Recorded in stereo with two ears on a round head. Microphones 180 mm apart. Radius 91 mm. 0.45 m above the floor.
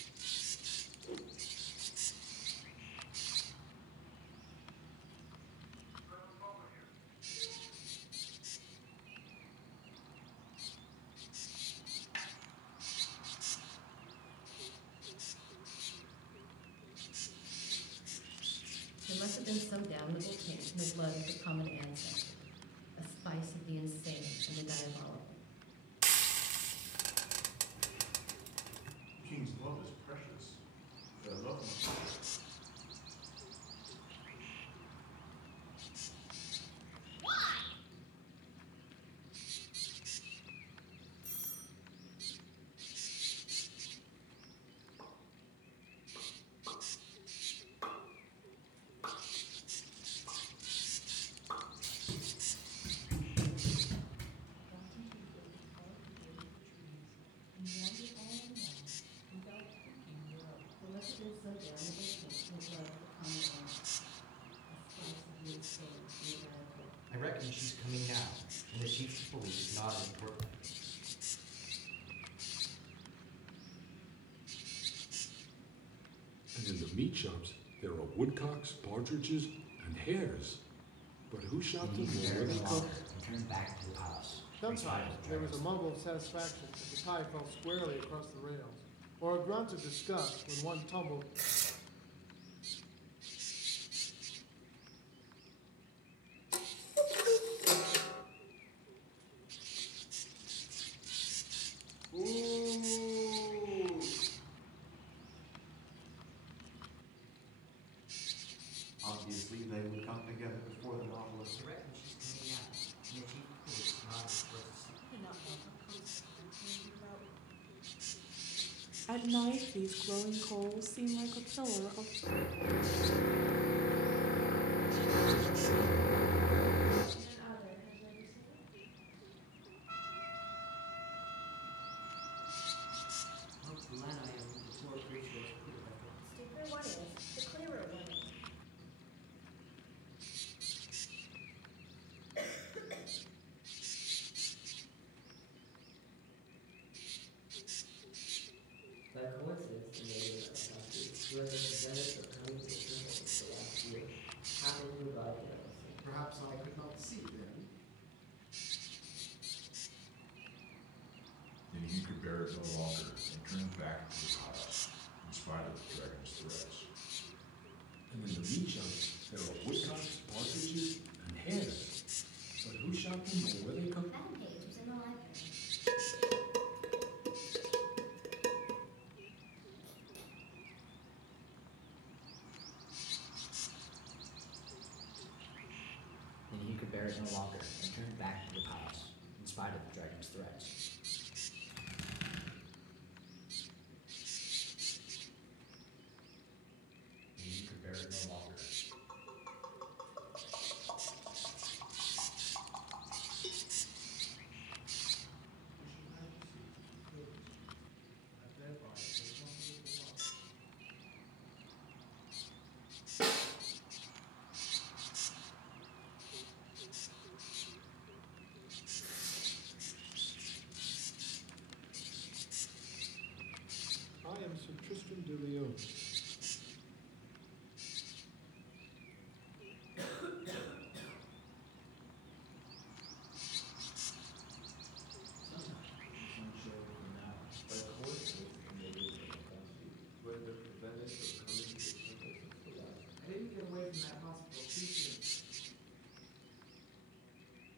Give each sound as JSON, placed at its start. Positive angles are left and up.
{"t": 1.0, "sound": "a whoosh", "side_deg": 40, "distance_m": 1.0}
{"t": 6.1, "sound": "a man speaking", "side_deg": 70, "distance_m": 6.0}
{"t": 12.2, "sound": "a snare drum", "side_deg": 35, "distance_m": 1.6}
{"t": 19.1, "sound": "a woman speaking", "side_deg": 65, "distance_m": 1.7}
{"t": 26.0, "sound": "frying", "side_deg": -40, "distance_m": 0.5}
{"t": 29.2, "sound": "a man speaking", "side_deg": 45, "distance_m": 4.5}
{"t": 31.8, "sound": "a gunshot", "side_deg": 45, "distance_m": 2.5}
{"t": 37.2, "sound": "a shout", "side_deg": 25, "distance_m": 1.4}
{"t": 41.2, "sound": "a doorbell", "side_deg": 60, "distance_m": 4.0}
{"t": 45.0, "sound": "a pop", "side_deg": 20, "distance_m": 3.5}
{"t": 51.8, "sound": "tape being pulled", "side_deg": 15, "distance_m": 5.0}
{"t": 54.6, "sound": "a woman speaking", "side_deg": 35, "distance_m": 2.0}
{"t": 60.8, "sound": "a woman speaking", "side_deg": 35, "distance_m": 5.0}
{"t": 67.1, "sound": "a man speaking", "side_deg": -35, "distance_m": 1.4}
{"t": 70.4, "sound": "a thud", "side_deg": 5, "distance_m": 1.8}
{"t": 76.5, "sound": "a man speaking", "side_deg": -10, "distance_m": 1.0}
{"t": 81.8, "sound": "a man speaking", "side_deg": 25, "distance_m": 2.5}
{"t": 84.6, "sound": "a man speaking", "side_deg": 25, "distance_m": 0.9}
{"t": 91.3, "sound": "tearing paper", "side_deg": -35, "distance_m": 1.3}
{"t": 96.5, "sound": "a chime", "side_deg": 45, "distance_m": 0.7}
{"t": 102.1, "sound": "a shout", "side_deg": 25, "distance_m": 1.5}
{"t": 109.0, "sound": "a man speaking", "side_deg": 5, "distance_m": 4.0}
{"t": 111.6, "sound": "a man speaking", "side_deg": -15, "distance_m": 3.5}
{"t": 115.0, "sound": "a woman speaking", "side_deg": 20, "distance_m": 1.9}
{"t": 119.1, "sound": "a woman speaking", "side_deg": -5, "distance_m": 0.9}
{"t": 122.2, "sound": "a drill", "side_deg": 45, "distance_m": 0.7}
{"t": 127.2, "sound": "a woman speaking", "side_deg": 55, "distance_m": 2.0}
{"t": 129.9, "sound": "a trumpet", "side_deg": 15, "distance_m": 0.9}
{"t": 133.6, "sound": "a man speaking", "side_deg": -25, "distance_m": 3.0}
{"t": 136.2, "sound": "a woman speaking", "side_deg": 25, "distance_m": 2.0}
{"t": 142.3, "sound": "a cough", "side_deg": 40, "distance_m": 1.7}
{"t": 149.1, "sound": "a man speaking", "side_deg": 40, "distance_m": 6.0}
{"t": 156.0, "sound": "a man speaking", "side_deg": 60, "distance_m": 3.5}
{"t": 161.7, "sound": "a man speaking", "side_deg": 70, "distance_m": 3.5}
{"t": 168.1, "sound": "a man speaking", "side_deg": 15, "distance_m": 2.0}
{"t": 174.1, "sound": "a woman speaking", "side_deg": 60, "distance_m": 2.5}
{"t": 175.9, "sound": "dishes clattering", "side_deg": -35, "distance_m": 0.7}
{"t": 179.8, "sound": "writing", "side_deg": 35, "distance_m": 2.5}
{"t": 186.5, "sound": "a man speaking", "side_deg": 25, "distance_m": 1.3}
{"t": 191.7, "sound": "a squeak", "side_deg": 80, "distance_m": 1.5}
{"t": 197.4, "sound": "a man speaking", "side_deg": 0, "distance_m": 2.5}
{"t": 198.9, "sound": "tapping", "side_deg": 20, "distance_m": 1.5}
{"t": 203.4, "sound": "a cowbell", "side_deg": 20, "distance_m": 0.7}
{"t": 205.8, "sound": "a man speaking", "side_deg": 20, "distance_m": 5.5}
{"t": 210.2, "sound": "a clink", "side_deg": 45, "distance_m": 1.6}
{"t": 213.2, "sound": "a snare drum", "side_deg": -5, "distance_m": 4.5}
{"t": 219.0, "sound": "tearing paper", "side_deg": 40, "distance_m": 5.0}
{"t": 224.2, "sound": "a man speaking", "side_deg": -30, "distance_m": 1.0}
{"t": 230.0, "sound": "a cough", "side_deg": 65, "distance_m": 3.5}
{"t": 235.4, "sound": "a man speaking", "side_deg": 60, "distance_m": 4.5}
{"t": 237.7, "sound": "a man speaking", "side_deg": 40, "distance_m": 2.5}
{"t": 243.2, "sound": "a woman speaking", "side_deg": 80, "distance_m": 5.5}